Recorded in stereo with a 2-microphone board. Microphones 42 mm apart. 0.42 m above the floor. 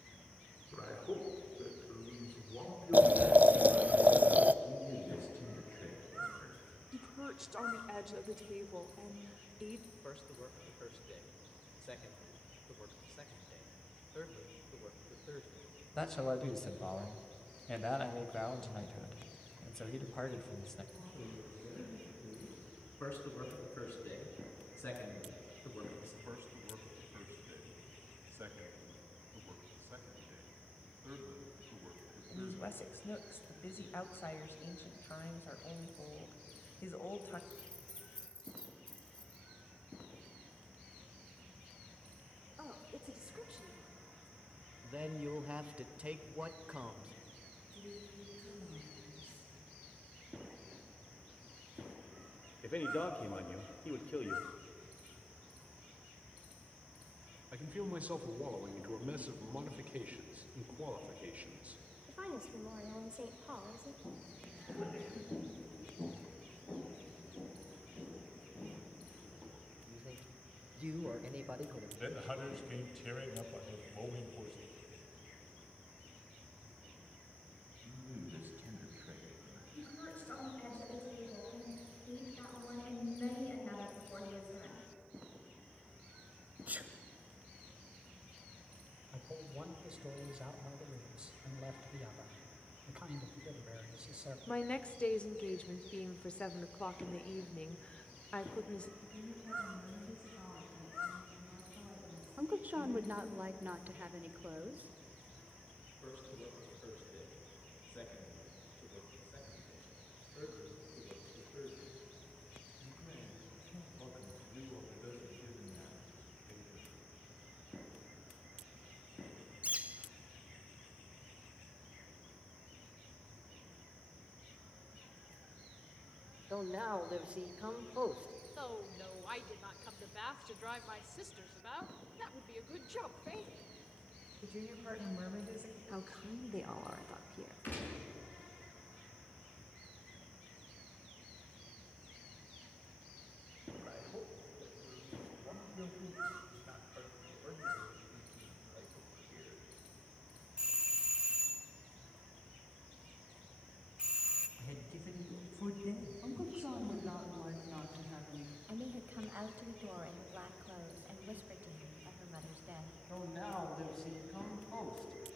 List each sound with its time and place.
0.7 s a man speaking: 45° left (ahead or behind), 4.5 m
2.9 s boiling: 45° right (ahead or behind), 0.7 m
4.6 s a man speaking: 80° left, 6.5 m
6.9 s a woman speaking: 10° right (ahead or behind), 1.1 m
10.0 s a man speaking: 20° left (ahead or behind), 1.6 m
15.9 s a man speaking: 10° left (ahead or behind), 1.7 m
20.9 s a man speaking: 80° left, 7 m
23.0 s a man speaking: 70° left (ahead or behind), 4.5 m
26.2 s a man speaking: 65° right (ahead or behind), 2.5 m
32.3 s a woman speaking: 65° left (ahead or behind), 1.7 m
37.5 s keys jangling: 25° left (ahead or behind), 2.5 m
42.6 s a woman speaking: 15° right (ahead or behind), 1.3 m
44.8 s a man speaking: 30° right (ahead or behind), 1.1 m
47.7 s a woman speaking: 40° left (ahead or behind), 7.5 m
52.6 s a man speaking: 40° left (ahead or behind), 1.1 m
57.5 s a man speaking: 35° right (ahead or behind), 1.7 m
62.1 s a woman speaking: 20° right (ahead or behind), 1.4 m
64.0 s footsteps: 5° left (ahead or behind), 1.6 m; by 69.7 s 30° left (ahead or behind), 6 m
69.9 s a man speaking: 30° right (ahead or behind), 1.4 m
72.0 s a man speaking: 5° left (ahead or behind), 2.5 m
77.8 s a man speaking: 50° right (ahead or behind), 3 m
79.8 s a woman speaking: 45° left (ahead or behind), 6 m
86.7 s a sneeze: 40° right (ahead or behind), 1.8 m
89.1 s a man speaking: 20° right (ahead or behind), 2.0 m
94.5 s a woman speaking: 30° left (ahead or behind), 0.9 m
99.0 s a woman speaking: 5° right (ahead or behind), 4 m
102.4 s a woman speaking: 45° right (ahead or behind), 1.0 m
106.0 s a man speaking: 45° left (ahead or behind), 6 m
112.8 s a man speaking: 50° left (ahead or behind), 3.5 m
119.6 s a bird: 35° right (ahead or behind), 0.7 m
126.5 s a man speaking: 30° right (ahead or behind), 1.2 m
128.6 s a woman speaking: 5° right (ahead or behind), 0.9 m
134.4 s a woman speaking: 25° right (ahead or behind), 2 m
135.9 s a woman speaking: 10° right (ahead or behind), 0.8 m
137.6 s a gunshot: 50° left (ahead or behind), 5.5 m
143.8 s a man speaking: 20° right (ahead or behind), 1.8 m
150.6 s a doorbell: 20° right (ahead or behind), 1.2 m
154.6 s a man speaking: 75° left (ahead or behind), 3 m
156.2 s a woman speaking: 20° right (ahead or behind), 4 m
158.7 s a woman speaking: 45° right (ahead or behind), 2 m
163.1 s a man speaking: 15° left (ahead or behind), 3.5 m